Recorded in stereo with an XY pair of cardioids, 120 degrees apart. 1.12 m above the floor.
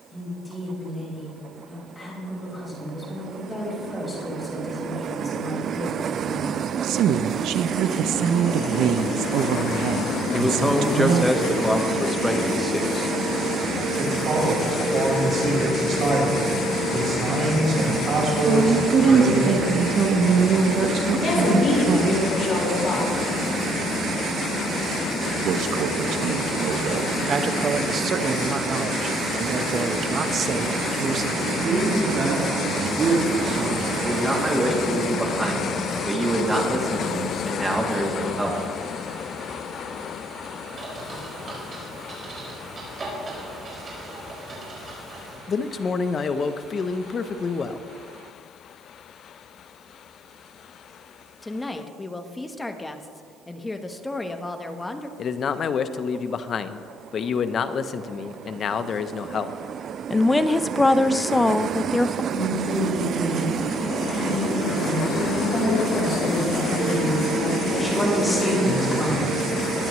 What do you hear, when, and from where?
0.1 s a woman speaking: 15° left, 5 m
6.8 s a woman speaking: 70° right, 0.5 m
10.3 s a man speaking: straight ahead, 1.4 m
14.0 s a man speaking: 45° right, 4.5 m
18.5 s a woman speaking: 50° right, 1.1 m
21.2 s a woman speaking: 35° left, 4.5 m
25.4 s a man speaking: 65° right, 1.1 m
27.2 s a man speaking: 40° right, 1.0 m
31.4 s a man speaking: 50° right, 2.5 m
34.0 s a man speaking: 15° right, 2.5 m
40.8 s a bird: 35° right, 5.5 m
45.5 s a man speaking: 35° left, 0.8 m
51.4 s a woman speaking: 10° left, 1.1 m
55.2 s a man speaking: 45° left, 0.7 m
60.1 s a woman speaking: 15° left, 0.5 m
62.3 s a woman speaking: 35° left, 5 m
67.8 s a woman speaking: 10° left, 4.5 m